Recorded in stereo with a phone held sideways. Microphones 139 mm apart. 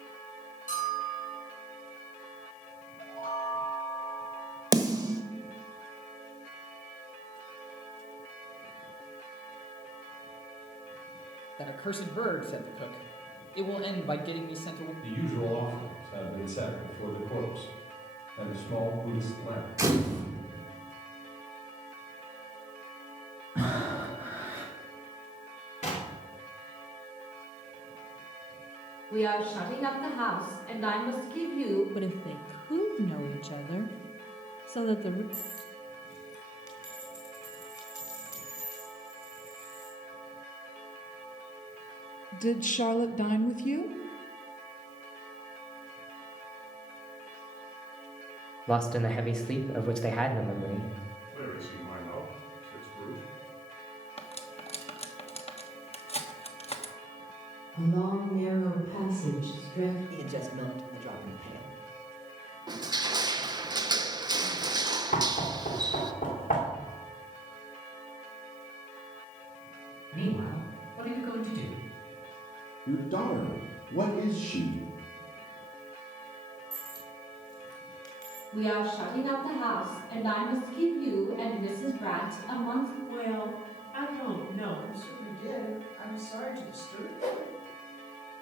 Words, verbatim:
That accursed bird, said the cook. It will end by getting me sent away. The usual offerings have been set before the corpse, and a small Buddhist lamp. We are shutting up the house, and I must give you... But if they could know each other, so that the... Did Charlotte dine with you? Lost in a heavy sleep of which they had no memory. Where is he, my love? Said Scrooge. A long, narrow passage stretched. He had just milked the dropping pail. Meanwhile, what are you going to do? Your daughter, what is she? We are shutting up the house, and I must give you and Missus Bratt a month. Well, I don't know. I'm certainly dead. I'm sorry to disturb you.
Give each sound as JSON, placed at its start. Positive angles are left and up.
{"t": 0.7, "sound": "a bell", "side_deg": 70, "distance_m": 5.0}
{"t": 3.0, "sound": "a chime", "side_deg": 75, "distance_m": 5.5}
{"t": 4.7, "sound": "a snare drum", "side_deg": -30, "distance_m": 1.1}
{"t": 11.6, "sound": "a man speaking", "side_deg": 40, "distance_m": 1.3}
{"t": 15.0, "sound": "a man speaking", "side_deg": 60, "distance_m": 5.0}
{"t": 19.8, "sound": "a camera shutter", "side_deg": -25, "distance_m": 2.5}
{"t": 23.6, "sound": "breathing", "side_deg": -15, "distance_m": 4.0}
{"t": 25.8, "sound": "knocking", "side_deg": 60, "distance_m": 3.0}
{"t": 29.1, "sound": "a woman speaking", "side_deg": 10, "distance_m": 4.0}
{"t": 31.9, "sound": "a woman speaking", "side_deg": 45, "distance_m": 0.8}
{"t": 35.3, "sound": "a dropped coin", "side_deg": 25, "distance_m": 3.0}
{"t": 42.3, "sound": "a woman speaking", "side_deg": 70, "distance_m": 1.0}
{"t": 48.7, "sound": "a man speaking", "side_deg": 5, "distance_m": 1.6}
{"t": 51.3, "sound": "a man speaking", "side_deg": 45, "distance_m": 6.5}
{"t": 54.2, "sound": "cutlery clinking", "side_deg": 45, "distance_m": 1.0}
{"t": 57.7, "sound": "a woman speaking", "side_deg": 85, "distance_m": 4.5}
{"t": 60.1, "sound": "a man speaking", "side_deg": -55, "distance_m": 1.8}
{"t": 62.7, "sound": "crushing", "side_deg": -30, "distance_m": 0.6}
{"t": 65.1, "sound": "knocking", "side_deg": 70, "distance_m": 2.5}
{"t": 70.1, "sound": "a man speaking", "side_deg": 90, "distance_m": 5.5}
{"t": 72.9, "sound": "a man speaking", "side_deg": 80, "distance_m": 1.7}
{"t": 76.7, "sound": "a dropped coin", "side_deg": 30, "distance_m": 2.5}
{"t": 78.5, "sound": "a woman speaking", "side_deg": 40, "distance_m": 6.5}
{"t": 83.0, "sound": "a woman speaking", "side_deg": 80, "distance_m": 6.5}
{"t": 84.8, "sound": "a man speaking", "side_deg": 50, "distance_m": 6.5}
{"t": 87.2, "sound": "a whoosh", "side_deg": 65, "distance_m": 5.5}